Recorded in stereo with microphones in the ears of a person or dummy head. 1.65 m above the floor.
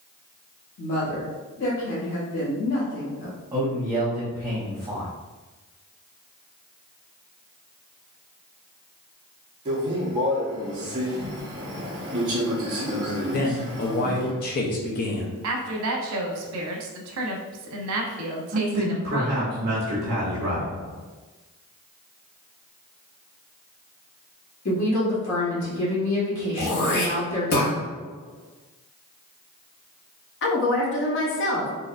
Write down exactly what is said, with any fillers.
Mother, there can have been nothing of. Odin yelled in pain and fought. Eu vim embora com você. Then the wild chase began. After that show of spirits, the turnips in that field tasted and perhaps Master Tad is right. You wheedled the firm into giving me a vacation and went out there. I will go after them myself.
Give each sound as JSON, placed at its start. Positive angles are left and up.
{"t": 0.8, "sound": "a woman speaking", "side_deg": 55, "distance_m": 1.0}
{"t": 3.5, "sound": "a man speaking", "side_deg": -15, "distance_m": 0.7}
{"t": 9.7, "sound": "a man speaking", "side_deg": -25, "distance_m": 1.0}
{"t": 13.3, "sound": "a man speaking", "side_deg": 45, "distance_m": 0.7}
{"t": 15.4, "sound": "a woman speaking", "side_deg": -80, "distance_m": 0.8}
{"t": 18.5, "sound": "a man speaking", "side_deg": -50, "distance_m": 1.0}
{"t": 24.6, "sound": "a woman speaking", "side_deg": 80, "distance_m": 1.8}
{"t": 26.6, "sound": "throat clearing", "side_deg": 50, "distance_m": 1.0}
{"t": 30.4, "sound": "a woman speaking", "side_deg": 65, "distance_m": 1.0}